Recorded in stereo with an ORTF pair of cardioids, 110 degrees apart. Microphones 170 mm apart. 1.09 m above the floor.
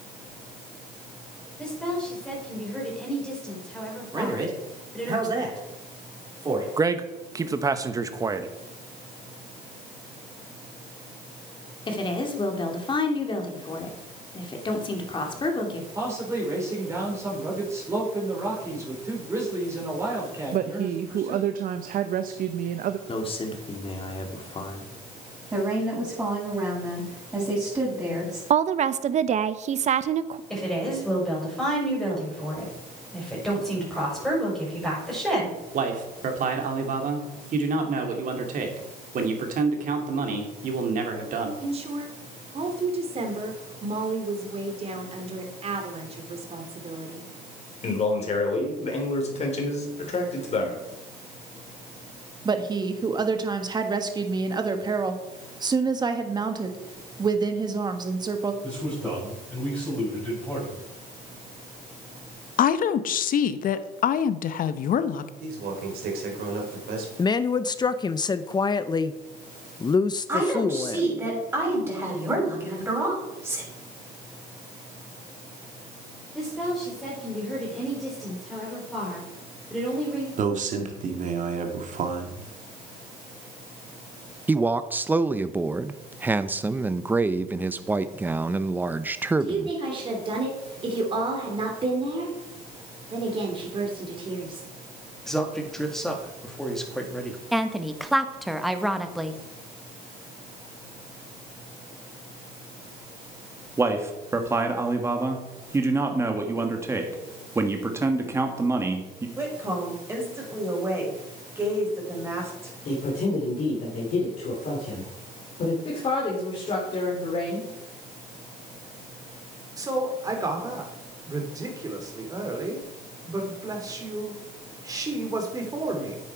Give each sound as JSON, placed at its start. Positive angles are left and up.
{"t": 1.6, "sound": "a woman speaking", "azimuth_deg": 5, "distance_m": 4.5}
{"t": 4.1, "sound": "a man speaking", "azimuth_deg": -25, "distance_m": 4.0}
{"t": 6.8, "sound": "a man speaking", "azimuth_deg": -20, "distance_m": 1.1}
{"t": 11.9, "sound": "a woman speaking", "azimuth_deg": 30, "distance_m": 2.5}
{"t": 15.9, "sound": "a man speaking", "azimuth_deg": -15, "distance_m": 5.0}
{"t": 20.5, "sound": "a woman speaking", "azimuth_deg": -55, "distance_m": 0.8}
{"t": 23.1, "sound": "a man speaking", "azimuth_deg": 35, "distance_m": 2.5}
{"t": 25.5, "sound": "a woman speaking", "azimuth_deg": -15, "distance_m": 6.5}
{"t": 28.5, "sound": "a woman speaking", "azimuth_deg": -45, "distance_m": 0.8}
{"t": 30.5, "sound": "a woman speaking", "azimuth_deg": 5, "distance_m": 6.5}
{"t": 35.7, "sound": "a man speaking", "azimuth_deg": -50, "distance_m": 2.5}
{"t": 41.6, "sound": "a woman speaking", "azimuth_deg": -35, "distance_m": 2.5}
{"t": 47.8, "sound": "a man speaking", "azimuth_deg": 40, "distance_m": 4.0}
{"t": 52.5, "sound": "a woman speaking", "azimuth_deg": -25, "distance_m": 1.6}
{"t": 58.6, "sound": "a man speaking", "azimuth_deg": 5, "distance_m": 5.5}
{"t": 62.6, "sound": "a woman speaking", "azimuth_deg": 55, "distance_m": 0.8}
{"t": 65.4, "sound": "a man speaking", "azimuth_deg": -65, "distance_m": 3.5}
{"t": 67.2, "sound": "a woman speaking", "azimuth_deg": 25, "distance_m": 0.6}
{"t": 70.3, "sound": "a woman speaking", "azimuth_deg": -15, "distance_m": 7.0}
{"t": 76.3, "sound": "a woman speaking", "azimuth_deg": 0, "distance_m": 3.5}
{"t": 80.4, "sound": "a man speaking", "azimuth_deg": -45, "distance_m": 2.0}
{"t": 84.5, "sound": "a man speaking", "azimuth_deg": -10, "distance_m": 0.5}
{"t": 89.4, "sound": "a woman speaking", "azimuth_deg": -30, "distance_m": 2.5}
{"t": 95.3, "sound": "a man speaking", "azimuth_deg": 5, "distance_m": 2.5}
{"t": 97.5, "sound": "a woman speaking", "azimuth_deg": 0, "distance_m": 1.3}
{"t": 103.8, "sound": "a man speaking", "azimuth_deg": -15, "distance_m": 1.7}
{"t": 109.4, "sound": "a woman speaking", "azimuth_deg": -15, "distance_m": 5.0}
{"t": 112.8, "sound": "a man speaking", "azimuth_deg": 50, "distance_m": 3.0}
{"t": 115.8, "sound": "a woman speaking", "azimuth_deg": 35, "distance_m": 3.5}
{"t": 119.8, "sound": "a man speaking", "azimuth_deg": -20, "distance_m": 3.5}